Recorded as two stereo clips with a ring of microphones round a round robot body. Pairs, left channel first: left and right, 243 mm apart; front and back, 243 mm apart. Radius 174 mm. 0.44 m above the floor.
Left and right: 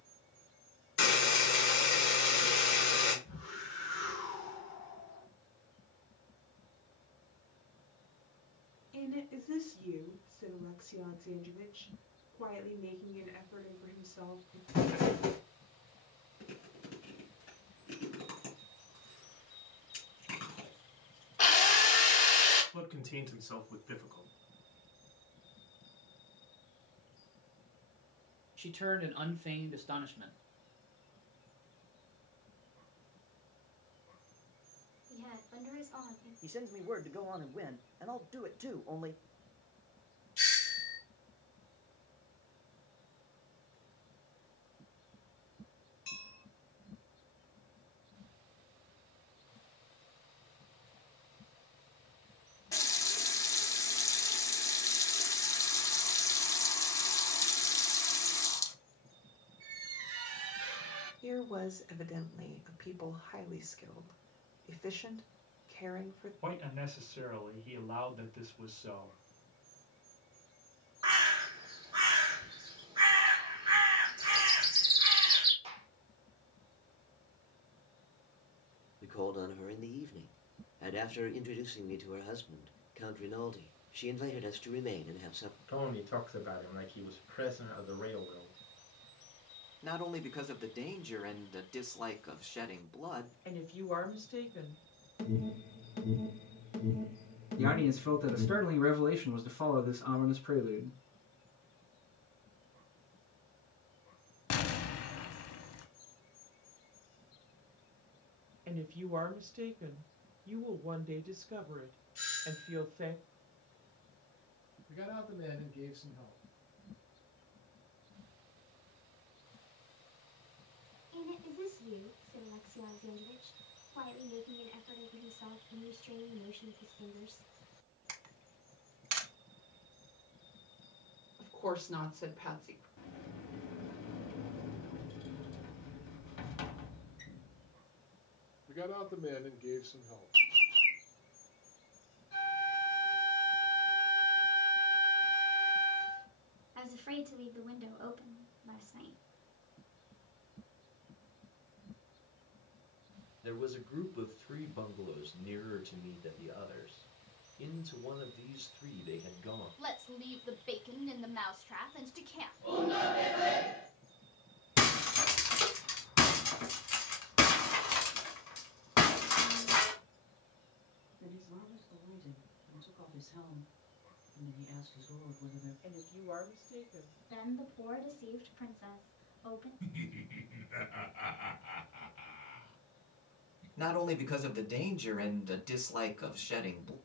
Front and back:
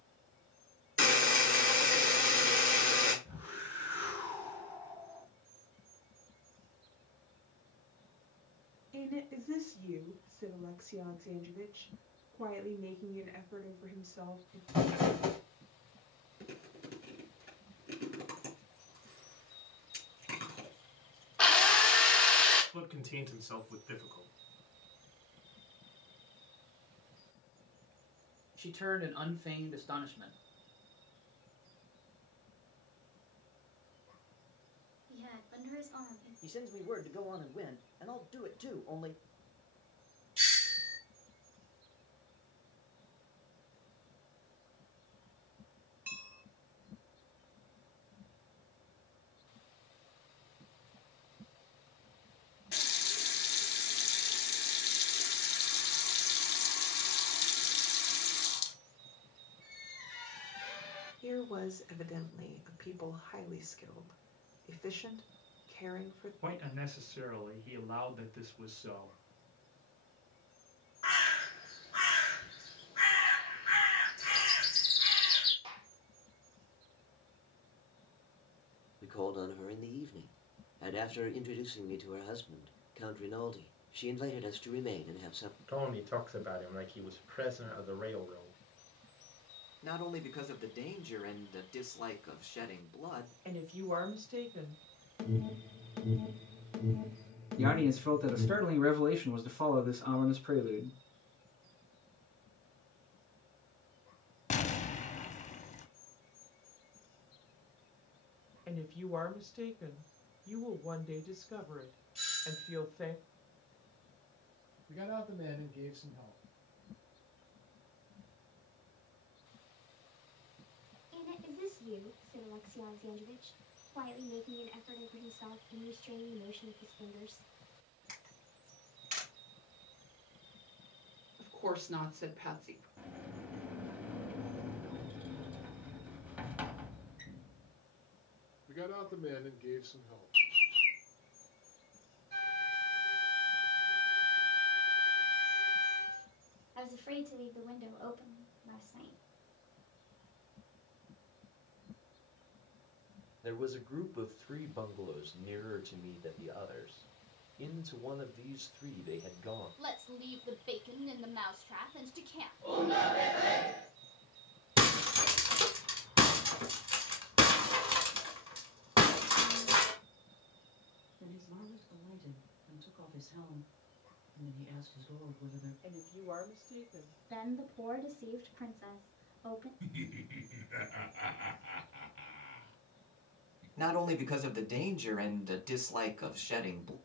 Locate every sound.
1.0 s a buzzer: 125° left, 3 m
3.2 s a whoosh: 100° left, 2 m
8.9 s a woman speaking: 135° left, 4 m
14.7 s crumpling: 115° left, 3 m
16.4 s chewing: 130° left, 3.5 m
21.4 s a drill: 80° left, 1.1 m
22.7 s a man speaking: 115° left, 4.5 m
28.6 s a man speaking: 115° right, 0.9 m
35.1 s a woman speaking: 170° right, 1.1 m
36.4 s a man speaking: 30° right, 0.7 m
40.4 s a doorbell: 115° left, 3.5 m
46.1 s a bell: 95° left, 2 m
52.7 s a running tap: 15° left, 0.8 m
59.6 s a squeak: 85° right, 0.5 m
61.2 s a woman speaking: 45° left, 1.3 m
66.4 s a man speaking: 145° right, 1.2 m
71.0 s a bird: 45° right, 1.2 m
75.6 s a gunshot: 130° right, 0.6 m
79.0 s a man speaking: 55° left, 0.9 m
85.7 s a man speaking: 100° left, 3 m
89.8 s a man speaking: 5° left, 0.8 m
93.5 s a woman speaking: 130° left, 2.5 m
95.2 s an alarm: 85° left, 1.9 m
97.6 s a man speaking: 125° left, 4 m
104.5 s an explosion: 65° left, 0.6 m
108.7 s a woman speaking: 90° right, 0.8 m
112.2 s a doorbell: 120° left, 3.5 m
114.9 s a man speaking: 120° left, 2 m
121.1 s a woman speaking: 125° left, 3.5 m
128.1 s a camera shutter: 110° right, 0.5 m
131.4 s a woman speaking: 160° left, 1.5 m
133.0 s a sliding door: 95° left, 0.8 m
138.7 s a man speaking: 20° left, 0.9 m
140.3 s a bird: 30° right, 0.8 m
142.3 s a flute: 130° left, 3 m
146.8 s a woman speaking: 130° right, 1.1 m
153.4 s a man speaking: 105° left, 2.5 m
159.8 s a woman speaking: 175° left, 0.8 m
162.6 s a shout: 120° left, 2.5 m
164.8 s breaking glass: 110° left, 2 m
171.2 s a woman speaking: 140° left, 1.6 m
175.8 s a woman speaking: 110° left, 4.5 m
177.3 s a woman speaking: 135° left, 3.5 m
179.8 s laughter: 140° left, 2 m
183.8 s a man speaking: 125° left, 3 m